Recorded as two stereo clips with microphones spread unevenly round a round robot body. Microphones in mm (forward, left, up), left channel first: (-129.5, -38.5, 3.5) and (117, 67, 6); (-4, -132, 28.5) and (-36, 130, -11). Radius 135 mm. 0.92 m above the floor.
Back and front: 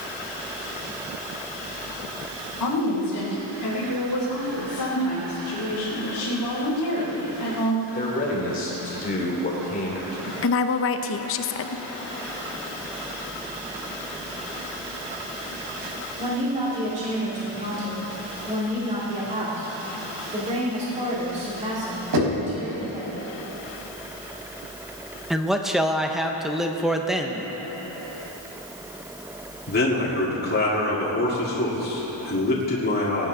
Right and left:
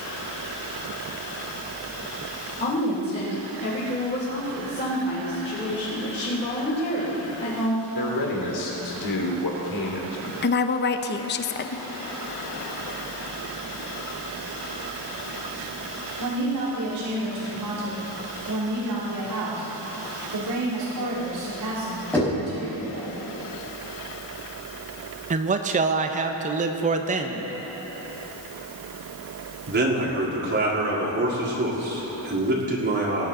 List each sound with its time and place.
2.6 s a woman speaking: 140° right, 3.5 m
8.0 s a man speaking: 95° right, 2.5 m
10.4 s a woman speaking: 135° right, 0.7 m
16.2 s a woman speaking: 90° left, 3 m
22.1 s knocking: straight ahead, 4.5 m
25.3 s a man speaking: 110° left, 0.8 m
29.7 s a man speaking: 145° left, 2 m